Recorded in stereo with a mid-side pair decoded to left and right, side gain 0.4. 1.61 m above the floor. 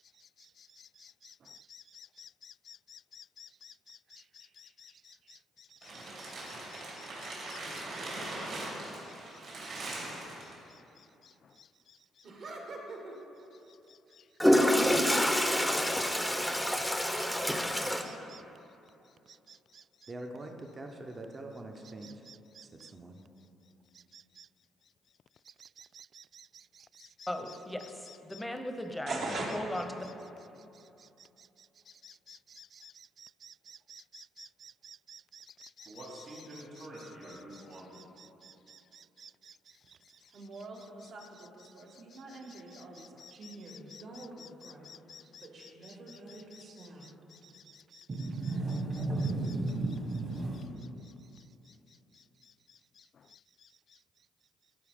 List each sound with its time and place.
5.8 s crumpling: 70° right, 2.5 m
12.2 s laughter: 60° right, 1.4 m
14.4 s a toilet flushing: straight ahead, 0.6 m
20.1 s a man speaking: 35° right, 0.6 m
27.3 s a woman speaking: 5° left, 0.7 m
29.1 s tearing paper: 65° right, 1.1 m
35.9 s a man speaking: 65° right, 2.5 m
40.3 s a woman speaking: 70° right, 1.2 m
43.3 s a woman speaking: 65° right, 1.7 m
48.1 s a sliding door: 50° right, 1.5 m